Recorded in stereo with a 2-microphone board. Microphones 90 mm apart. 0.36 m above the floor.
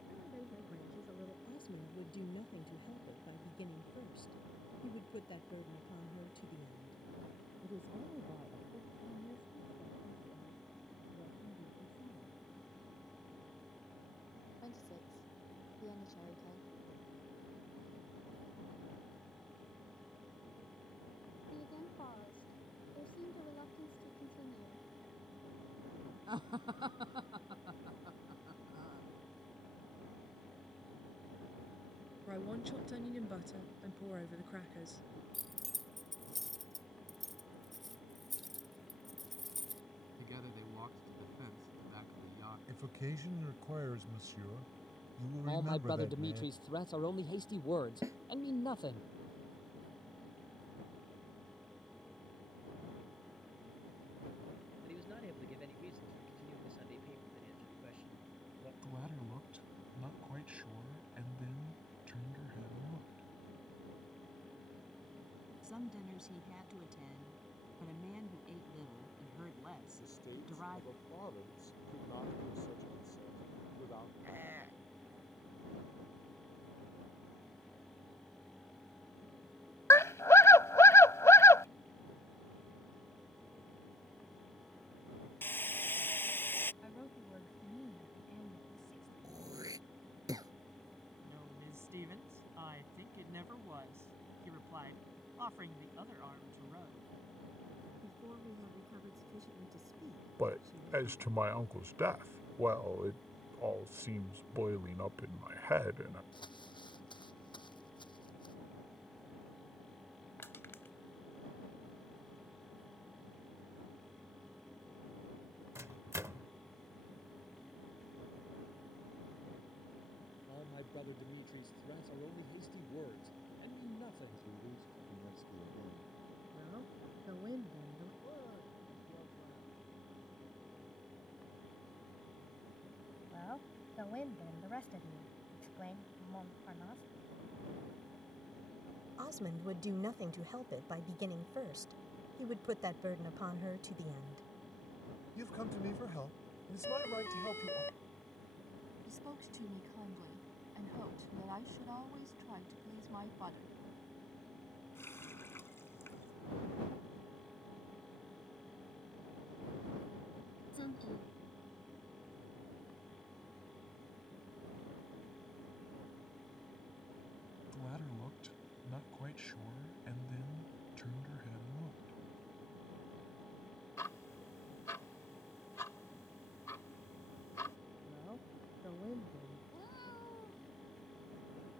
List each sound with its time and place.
0.1 s a woman speaking: 5° right (ahead or behind)
1.4 s a woman speaking: 80° left
7.6 s a woman speaking: 25° right (ahead or behind)
9.0 s a woman speaking: 75° left (ahead or behind)
14.6 s a woman speaking: 45° left (ahead or behind)
21.5 s a woman speaking: 85° left
26.3 s laughter: 65° right (ahead or behind)
32.3 s a woman speaking: centre (ahead or behind)
35.3 s keys jangling: centre (ahead or behind)
40.2 s a man speaking: 45° right (ahead or behind)
42.7 s a man speaking: 45° right (ahead or behind)
45.5 s a man speaking: 55° left (ahead or behind)
48.0 s a snare drum: 40° right (ahead or behind)
54.8 s a man speaking: 10° right (ahead or behind)
58.8 s a man speaking: 15° right (ahead or behind)
65.6 s a woman speaking: 10° right (ahead or behind)
70.0 s a man speaking: 45° left (ahead or behind)
74.2 s a squeak: 25° right (ahead or behind)
79.9 s a scream: 35° left (ahead or behind)
85.4 s hammering: 25° left (ahead or behind)
86.8 s a woman speaking: 5° left (ahead or behind)
89.2 s throat clearing: 45° right (ahead or behind)
91.2 s a woman speaking: 30° right (ahead or behind)
98.0 s a woman speaking: 45° right (ahead or behind)
100.4 s a man speaking: 30° right (ahead or behind)
106.3 s crumpling: 70° left (ahead or behind)
110.4 s crushing: 30° left (ahead or behind)
115.8 s a microwave: 35° right (ahead or behind)
120.5 s a man speaking: 60° left (ahead or behind)
124.3 s a man speaking: 45° left (ahead or behind)
126.5 s a woman speaking: 50° right (ahead or behind)
128.2 s a man speaking: 60° left (ahead or behind)
133.3 s a woman speaking: 15° left (ahead or behind)
139.2 s a woman speaking: 45° right (ahead or behind)
145.3 s a man speaking: 35° left (ahead or behind)
146.8 s a doorbell: 30° left (ahead or behind)
149.1 s a woman speaking: 40° right (ahead or behind)
154.9 s a running tap: 30° left (ahead or behind)
160.7 s a woman speaking: 80° left
167.7 s a man speaking: 10° left (ahead or behind)
174.0 s ticking: 35° left (ahead or behind)
178.1 s a woman speaking: 5° right (ahead or behind)
179.7 s a cat meowing: 60° left (ahead or behind)